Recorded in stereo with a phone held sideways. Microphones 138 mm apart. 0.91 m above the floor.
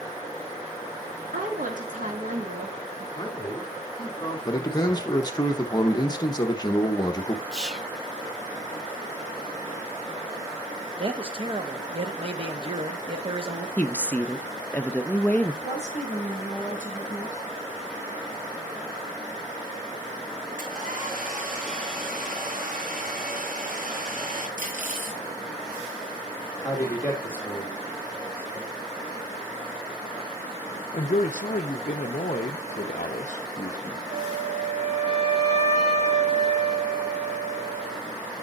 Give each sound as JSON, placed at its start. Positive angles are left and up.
{"t": 1.3, "sound": "a woman speaking", "side_deg": -70, "distance_m": 2.0}
{"t": 3.1, "sound": "a man speaking", "side_deg": 30, "distance_m": 3.0}
{"t": 4.5, "sound": "a man speaking", "side_deg": 30, "distance_m": 0.8}
{"t": 7.5, "sound": "whispering", "side_deg": -5, "distance_m": 0.5}
{"t": 11.0, "sound": "a man speaking", "side_deg": -40, "distance_m": 1.0}
{"t": 13.8, "sound": "a woman speaking", "side_deg": 10, "distance_m": 0.6}
{"t": 15.6, "sound": "a woman speaking", "side_deg": -55, "distance_m": 5.0}
{"t": 20.6, "sound": "a hair dryer", "side_deg": -75, "distance_m": 5.5}
{"t": 24.6, "sound": "cutlery clinking", "side_deg": -65, "distance_m": 2.5}
{"t": 26.6, "sound": "a man speaking", "side_deg": 15, "distance_m": 1.5}
{"t": 30.9, "sound": "a man speaking", "side_deg": 60, "distance_m": 0.5}
{"t": 34.1, "sound": "a flute", "side_deg": -45, "distance_m": 1.1}